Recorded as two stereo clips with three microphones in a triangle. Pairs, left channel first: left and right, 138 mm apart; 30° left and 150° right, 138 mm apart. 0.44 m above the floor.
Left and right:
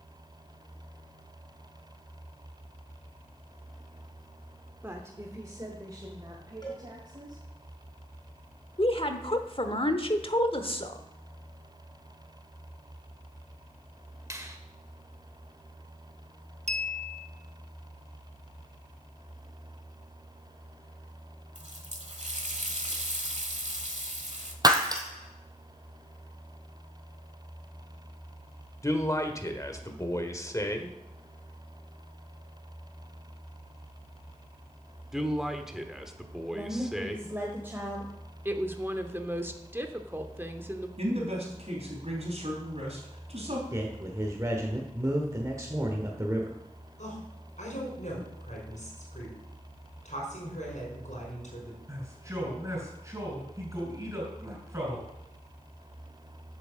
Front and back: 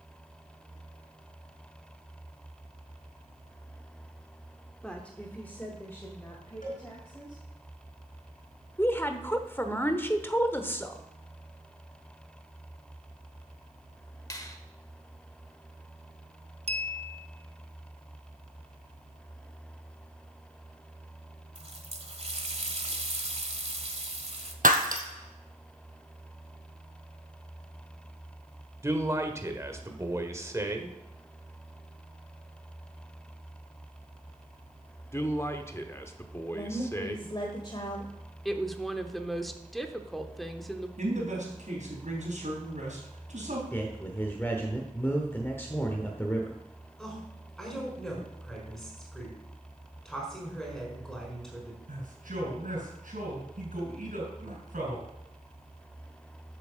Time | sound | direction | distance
4.8 | a woman speaking | 45° right | 1.0 m
6.6 | a cowbell | 30° left | 4 m
8.8 | a woman speaking | 95° left | 1.0 m
14.3 | a finger snap | 30° right | 1.1 m
16.7 | a clink | 115° right | 0.6 m
21.6 | a running tap | 115° right | 1.4 m
24.6 | breaking glass | 150° right | 1.9 m
28.8 | a man speaking | 150° left | 1.3 m
35.1 | a man speaking | 10° right | 1.0 m
36.5 | a woman speaking | 20° right | 1.6 m
38.5 | a woman speaking | 55° right | 0.9 m
41.0 | a man speaking | 130° right | 3.5 m
43.7 | a man speaking | 35° right | 1.2 m
47.0 | a woman speaking | 115° left | 5 m
51.9 | a man speaking | 160° right | 5 m